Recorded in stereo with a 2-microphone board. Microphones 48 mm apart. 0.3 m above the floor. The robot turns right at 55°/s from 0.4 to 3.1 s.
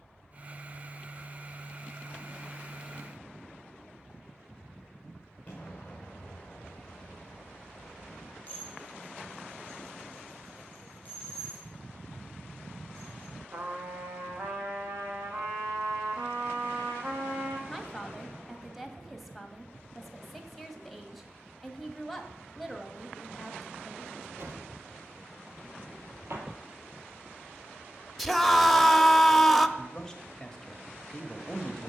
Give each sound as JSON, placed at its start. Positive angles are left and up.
{"t": 5.5, "sound": "an explosion", "side_deg": 25, "distance_m": 6.0}
{"t": 8.5, "sound": "dishes clattering", "side_deg": 35, "distance_m": 7.5}
{"t": 13.5, "sound": "a trumpet", "side_deg": -65, "distance_m": 2.5}
{"t": 17.7, "sound": "a woman speaking", "side_deg": 0, "distance_m": 1.7}
{"t": 24.4, "sound": "a drawer", "side_deg": -70, "distance_m": 2.5}
{"t": 28.2, "sound": "a scream", "side_deg": 0, "distance_m": 0.9}
{"t": 29.8, "sound": "a man speaking", "side_deg": 15, "distance_m": 1.2}